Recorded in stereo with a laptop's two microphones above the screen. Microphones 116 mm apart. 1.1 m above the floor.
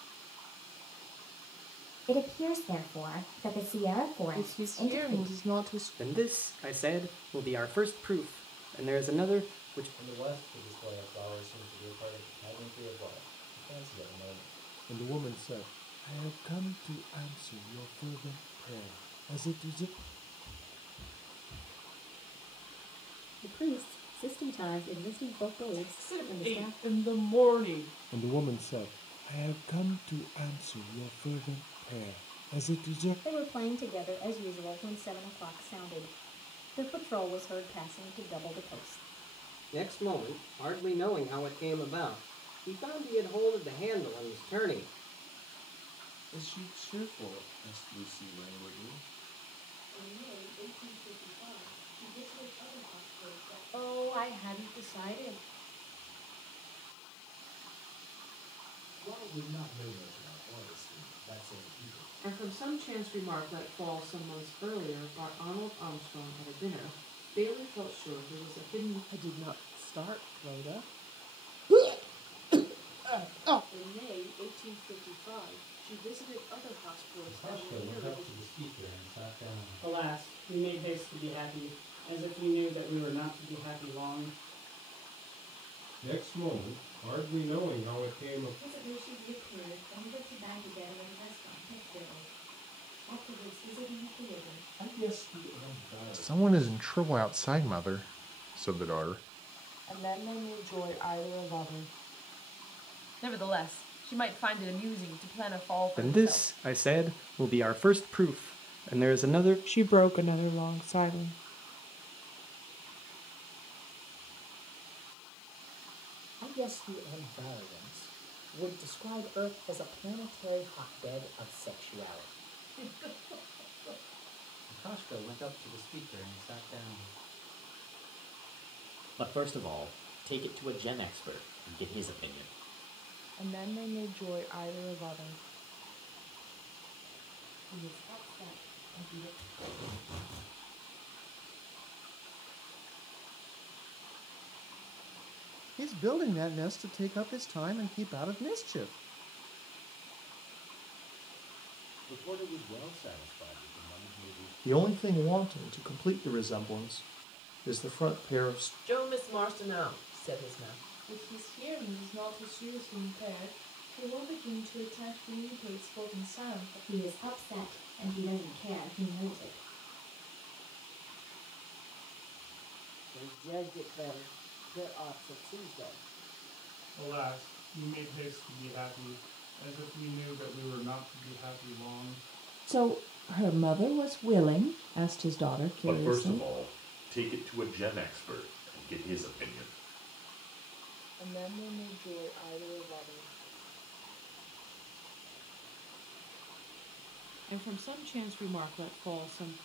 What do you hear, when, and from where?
2.1 s a woman speaking: 25° left (ahead or behind), 1.8 m
4.3 s a woman speaking: 25° right (ahead or behind), 0.9 m
6.0 s a man speaking: 15° right (ahead or behind), 1.5 m
10.0 s a man speaking: 70° right (ahead or behind), 5 m
14.9 s a man speaking: 40° left (ahead or behind), 0.7 m
20.0 s footsteps: 65° right (ahead or behind), 4 m; by 21.7 s 40° right (ahead or behind), 3.5 m
23.4 s a woman speaking: 45° left (ahead or behind), 3 m
25.7 s a woman speaking: 55° left (ahead or behind), 1.9 m
28.1 s a man speaking: 70° left (ahead or behind), 0.6 m
33.2 s a woman speaking: 30° left (ahead or behind), 2.5 m
39.7 s a man speaking: 80° left, 3.5 m
46.3 s a man speaking: 50° left (ahead or behind), 1.8 m
49.9 s a woman speaking: 65° right (ahead or behind), 5 m
53.7 s a woman speaking: 80° left, 3.5 m
59.0 s a man speaking: 35° right (ahead or behind), 3.5 m
62.2 s a woman speaking: 25° right (ahead or behind), 3.5 m
69.1 s a woman speaking: 45° right (ahead or behind), 1.3 m
71.7 s a shout: 40° right (ahead or behind), 0.7 m
73.7 s a woman speaking: 5° right (ahead or behind), 2.5 m
77.3 s a man speaking: 85° right, 3.5 m
79.8 s a man speaking: 45° right (ahead or behind), 5 m
86.0 s a man speaking: 75° right (ahead or behind), 6 m
88.6 s a woman speaking: 60° right (ahead or behind), 5 m
94.8 s a man speaking: 55° right (ahead or behind), 7 m
96.1 s a man speaking: 10° right (ahead or behind), 0.7 m
99.9 s a woman speaking: 40° left (ahead or behind), 3.5 m
103.2 s a woman speaking: 10° left (ahead or behind), 2 m
106.0 s a man speaking: 10° right (ahead or behind), 1.0 m
109.7 s a woman speaking: 70° left (ahead or behind), 0.6 m
116.4 s a man speaking: 60° right (ahead or behind), 1.8 m
122.7 s a giggle: 30° right (ahead or behind), 2.5 m
124.7 s a man speaking: 25° right (ahead or behind), 1.7 m
129.2 s a man speaking: 45° right (ahead or behind), 1.2 m
133.4 s a woman speaking: 15° right (ahead or behind), 0.8 m
137.7 s a woman speaking: 35° right (ahead or behind), 5.5 m
139.4 s tape being pulled: 35° right (ahead or behind), 4.5 m
145.8 s a man speaking: 30° right (ahead or behind), 0.8 m
152.1 s a man speaking: 70° left (ahead or behind), 2.5 m
154.7 s a man speaking: 40° left (ahead or behind), 0.9 m
158.9 s a woman speaking: 75° left (ahead or behind), 3.5 m
161.1 s a woman speaking: 50° right (ahead or behind), 6 m
166.9 s a woman speaking: 50° right (ahead or behind), 7 m
173.1 s a man speaking: 70° left (ahead or behind), 3 m
177.0 s a man speaking: 40° right (ahead or behind), 6 m
182.7 s a woman speaking: 55° right (ahead or behind), 0.8 m
185.8 s a man speaking: 15° right (ahead or behind), 2.5 m
191.2 s a woman speaking: 75° left (ahead or behind), 3 m
197.5 s a woman speaking: 65° right (ahead or behind), 1.1 m